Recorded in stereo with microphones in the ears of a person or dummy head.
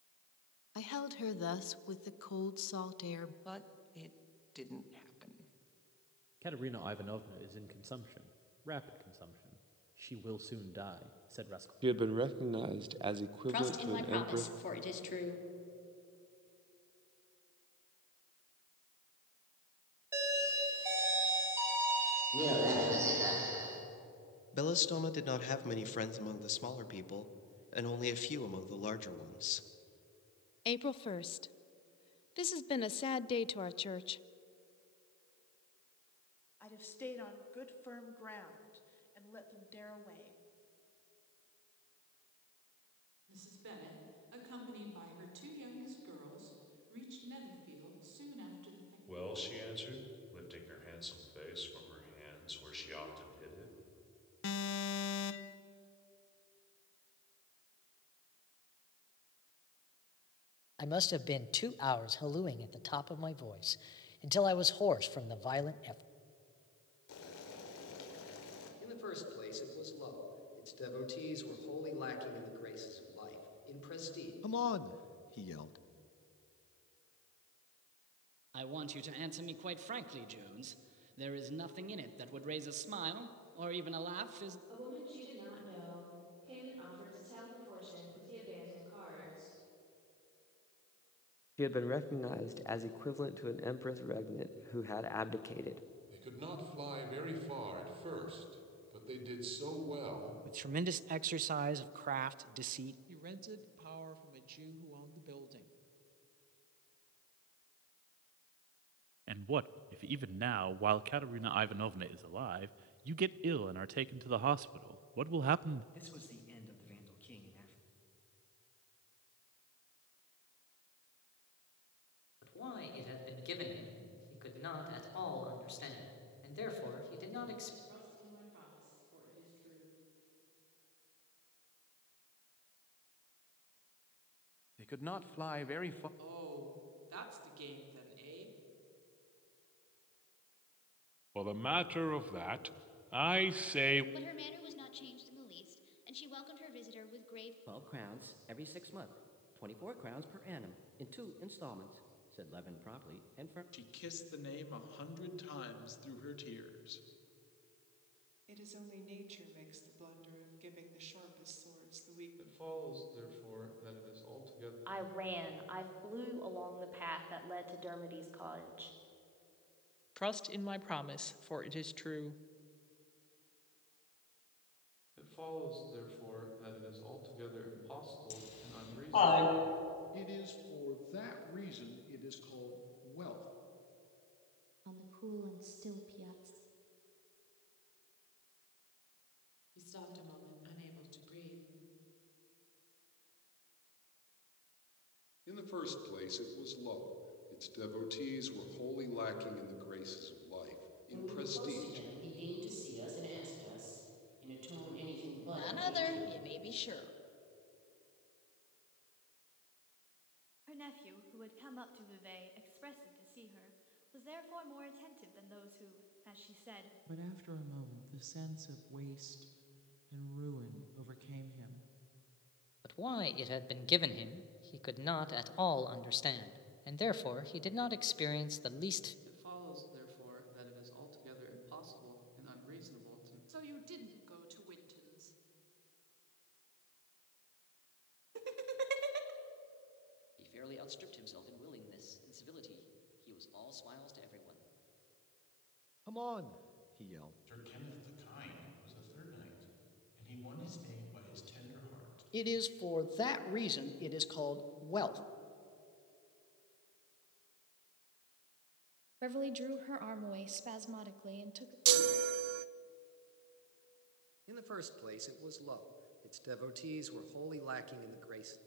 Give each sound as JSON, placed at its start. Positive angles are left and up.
{"t": 0.8, "sound": "a woman speaking", "side_deg": 80, "distance_m": 1.1}
{"t": 3.5, "sound": "a woman speaking", "side_deg": 5, "distance_m": 1.5}
{"t": 6.4, "sound": "a man speaking", "side_deg": -15, "distance_m": 0.7}
{"t": 11.8, "sound": "a man speaking", "side_deg": -30, "distance_m": 0.9}
{"t": 13.5, "sound": "a woman speaking", "side_deg": 40, "distance_m": 4.0}
{"t": 20.1, "sound": "a doorbell", "side_deg": -15, "distance_m": 5.5}
{"t": 24.5, "sound": "a man speaking", "side_deg": 40, "distance_m": 1.5}
{"t": 30.6, "sound": "a woman speaking", "side_deg": 30, "distance_m": 0.8}
{"t": 36.6, "sound": "a woman speaking", "side_deg": 10, "distance_m": 2.5}
{"t": 43.3, "sound": "a woman speaking", "side_deg": -60, "distance_m": 5.5}
{"t": 49.1, "sound": "a man speaking", "side_deg": 0, "distance_m": 6.0}
{"t": 54.4, "sound": "an alarm", "side_deg": 75, "distance_m": 1.2}
{"t": 60.8, "sound": "a man speaking", "side_deg": 20, "distance_m": 0.7}
{"t": 67.1, "sound": "boiling", "side_deg": 75, "distance_m": 4.0}
{"t": 68.8, "sound": "a man speaking", "side_deg": 60, "distance_m": 5.0}
{"t": 74.4, "sound": "a man speaking", "side_deg": 65, "distance_m": 1.2}
{"t": 78.5, "sound": "a man speaking", "side_deg": -40, "distance_m": 1.2}
{"t": 84.7, "sound": "a woman speaking", "side_deg": -25, "distance_m": 6.0}
{"t": 91.6, "sound": "a man speaking", "side_deg": 20, "distance_m": 1.2}
{"t": 96.1, "sound": "a man speaking", "side_deg": -35, "distance_m": 4.0}
{"t": 100.5, "sound": "a man speaking", "side_deg": -50, "distance_m": 0.8}
{"t": 103.1, "sound": "a woman speaking", "side_deg": -50, "distance_m": 1.5}
{"t": 109.3, "sound": "a man speaking", "side_deg": -40, "distance_m": 0.5}
{"t": 115.9, "sound": "a man speaking", "side_deg": 10, "distance_m": 3.0}
{"t": 122.4, "sound": "a man speaking", "side_deg": 60, "distance_m": 4.0}
{"t": 127.8, "sound": "a woman speaking", "side_deg": -50, "distance_m": 4.5}
{"t": 134.8, "sound": "a man speaking", "side_deg": 10, "distance_m": 1.0}
{"t": 136.2, "sound": "a woman speaking", "side_deg": -80, "distance_m": 3.5}
{"t": 141.3, "sound": "a man speaking", "side_deg": -10, "distance_m": 0.9}
{"t": 144.1, "sound": "a woman speaking", "side_deg": 30, "distance_m": 2.5}
{"t": 147.7, "sound": "a man speaking", "side_deg": -10, "distance_m": 1.1}
{"t": 153.7, "sound": "a man speaking", "side_deg": 65, "distance_m": 3.0}
{"t": 158.5, "sound": "a woman speaking", "side_deg": -40, "distance_m": 3.5}
{"t": 162.4, "sound": "a man speaking", "side_deg": -10, "distance_m": 5.0}
{"t": 164.9, "sound": "a woman speaking", "side_deg": -10, "distance_m": 3.0}
{"t": 170.2, "sound": "a woman speaking", "side_deg": 5, "distance_m": 0.9}
{"t": 175.2, "sound": "a man speaking", "side_deg": 5, "distance_m": 5.5}
{"t": 178.3, "sound": "laughter", "side_deg": 40, "distance_m": 9.0}
{"t": 180.1, "sound": "a man speaking", "side_deg": 60, "distance_m": 2.5}
{"t": 184.8, "sound": "a woman speaking", "side_deg": -60, "distance_m": 1.8}
{"t": 189.8, "sound": "a woman speaking", "side_deg": 85, "distance_m": 5.5}
{"t": 195.5, "sound": "a man speaking", "side_deg": 55, "distance_m": 3.5}
{"t": 201.1, "sound": "a woman speaking", "side_deg": -35, "distance_m": 9.5}
{"t": 205.4, "sound": "a woman speaking", "side_deg": 30, "distance_m": 2.5}
{"t": 210.7, "sound": "a woman speaking", "side_deg": -5, "distance_m": 2.0}
{"t": 217.1, "sound": "a woman speaking", "side_deg": -60, "distance_m": 1.3}
{"t": 222.8, "sound": "a man speaking", "side_deg": 25, "distance_m": 1.2}
{"t": 229.2, "sound": "a man speaking", "side_deg": -80, "distance_m": 3.0}
{"t": 233.5, "sound": "a woman speaking", "side_deg": -80, "distance_m": 3.0}
{"t": 238.3, "sound": "laughter", "side_deg": -55, "distance_m": 2.5}
{"t": 240.4, "sound": "a man speaking", "side_deg": 55, "distance_m": 3.0}
{"t": 246.1, "sound": "a man speaking", "side_deg": 0, "distance_m": 1.0}
{"t": 247.5, "sound": "a man speaking", "side_deg": 55, "distance_m": 8.5}
{"t": 252.3, "sound": "a man speaking", "side_deg": 25, "distance_m": 1.6}
{"t": 259.2, "sound": "a woman speaking", "side_deg": -45, "distance_m": 1.5}
{"t": 261.9, "sound": "a chime", "side_deg": -80, "distance_m": 0.8}
{"t": 264.5, "sound": "a man speaking", "side_deg": -70, "distance_m": 1.5}